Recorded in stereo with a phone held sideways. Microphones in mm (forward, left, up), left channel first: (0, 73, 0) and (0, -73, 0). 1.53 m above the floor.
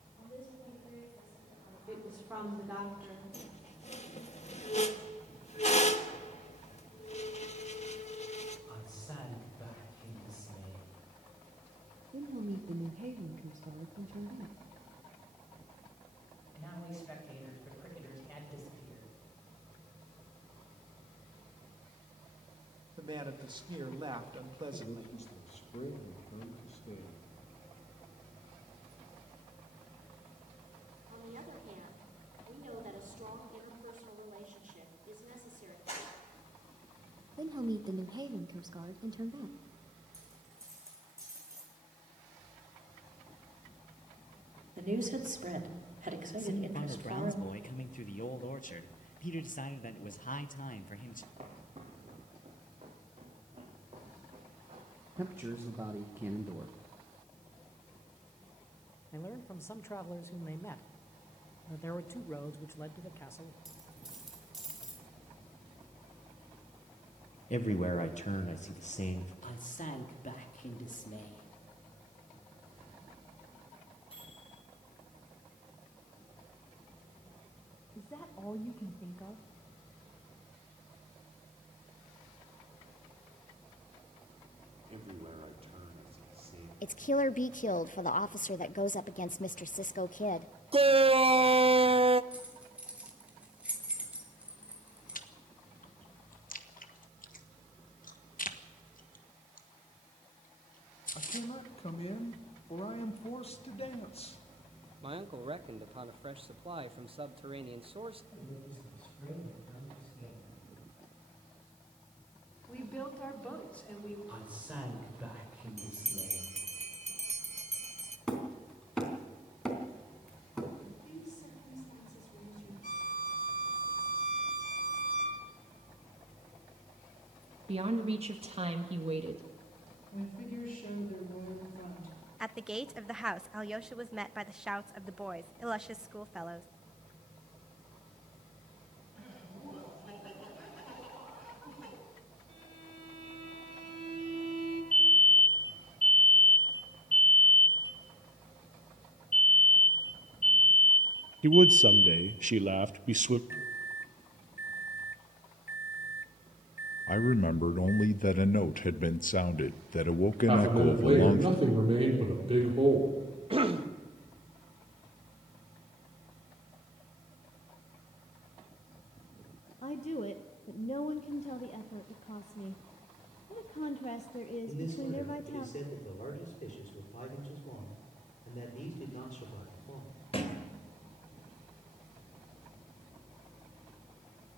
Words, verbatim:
It was from the doctor. I sank back in dismay. Innerligt i min tävlingsmotståndare kom från det. Not only spectators, but cricketers had disappeared. The man at the sneer laughed unpleasantly. This was the spring returned to stay. On the other hand, we know that a strong interpersonal relationship is necessary. Then he'll meet the New Haven Coast Guard and turn back. The news had spread, had excited interest far. Brown's boy coming through the old orchard, Peter decided that it was high time for him to... Temperatures of body can endure. I learned from some travelers whom they met that there were two roads which led to the castle. Everywhere I turn, I see the same. I sank back in dismay. Is that all you can think of? Everywhere I turn, I see the same. It's kill or be killed for the officer that goes up against Mister Cisco Kid. I cannot come in, for I am forced to dance. My uncle reckoned upon a fresh supply from subterranean sources. We built our boats and we... I sank back in dismay. These circumstances raise you. Beyond reach of time, he waited. When figures showed their royal front. At the gate of the house, Alyosha was met by the shouts of the boys, Ilyusha's schoolfellows. He would someday, she laughed, be swift. I remembered only that a note had been sounded that awoke an echo of a long... Nothing remained but a big hole. I do it, but no one can tell the effort it costs me. What a contrast there is between their vitality... It is said that the largest fishes were five inches long, and that these did not survive long.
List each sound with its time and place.
0.2 s a woman speaking: 40° left (ahead or behind), 9 m; by 2.9 s 30° left (ahead or behind), 12.5 m
1.9 s a woman speaking: 10° right (ahead or behind), 4.5 m
3.3 s a squeak: 55° left (ahead or behind), 1.4 m
8.7 s a man speaking: 25° left (ahead or behind), 8.5 m
12.1 s a woman speaking: 65° right (ahead or behind), 1.4 m
16.5 s a man speaking: 20° left (ahead or behind), 8.5 m
23.0 s a man speaking: 35° right (ahead or behind), 2.5 m
24.7 s a man speaking: 50° left (ahead or behind), 1.9 m
31.1 s a woman speaking: 70° right (ahead or behind), 3 m
35.9 s a clap: 50° left (ahead or behind), 9 m
37.4 s a woman speaking: 30° right (ahead or behind), 1.4 m
40.1 s a dropped coin: 20° right (ahead or behind), 4.5 m
44.8 s a woman speaking: 65° right (ahead or behind), 3 m
46.4 s a man speaking: 70° left (ahead or behind), 1.3 m
51.4 s footsteps: 50° right (ahead or behind), 4 m; by 56.0 s 35° right (ahead or behind), 6.5 m
55.2 s a man speaking: 15° right (ahead or behind), 1.4 m
59.1 s a man speaking: 15° left (ahead or behind), 1.1 m
63.6 s a dropped coin: centre (ahead or behind), 6 m
67.5 s a man speaking: 60° left (ahead or behind), 1.3 m
69.4 s a man speaking: 65° left (ahead or behind), 2.5 m
74.1 s a microwave: 40° left (ahead or behind), 9.5 m
78.0 s a woman speaking: 15° left (ahead or behind), 1.4 m
84.9 s a man speaking: 45° right (ahead or behind), 3 m
86.8 s a woman speaking: 70° left (ahead or behind), 0.5 m
90.7 s a shout: 45° right (ahead or behind), 0.7 m
92.3 s keys jangling: 10° right (ahead or behind), 3 m
95.2 s chewing: 80° left, 1.3 m
101.2 s a man speaking: 45° left (ahead or behind), 1.9 m
105.0 s a man speaking: 45° right (ahead or behind), 1.1 m
108.3 s a man speaking: 10° left (ahead or behind), 9.5 m
112.7 s a woman speaking: 10° left (ahead or behind), 4 m
114.3 s a man speaking: 10° right (ahead or behind), 5 m
115.8 s a bell: 55° right (ahead or behind), 1.2 m
118.3 s hammering: 5° left (ahead or behind), 3.5 m
120.8 s a woman speaking: 55° left (ahead or behind), 5 m
122.8 s a violin: 70° left (ahead or behind), 3.5 m
127.7 s a woman speaking: 45° right (ahead or behind), 1.7 m
130.1 s a woman speaking: 80° left, 4.5 m
132.4 s a woman speaking: 5° right (ahead or behind), 0.7 m
139.1 s laughter: 5° left (ahead or behind), 9.5 m
142.5 s a violin: 40° right (ahead or behind), 8 m
144.9 s a fire alarm: 80° left, 6.5 m
151.4 s a man speaking: 65° right (ahead or behind), 0.7 m
153.5 s a microwave: 15° right (ahead or behind), 0.6 m
157.1 s a man speaking: 75° left (ahead or behind), 0.6 m
160.5 s a man speaking: 45° right (ahead or behind), 4 m
163.5 s a cough: 40° right (ahead or behind), 1.6 m
169.8 s a woman speaking: 55° left (ahead or behind), 1.0 m
174.7 s a man speaking: 65° left (ahead or behind), 5.5 m
180.3 s a thud: 45° left (ahead or behind), 3.5 m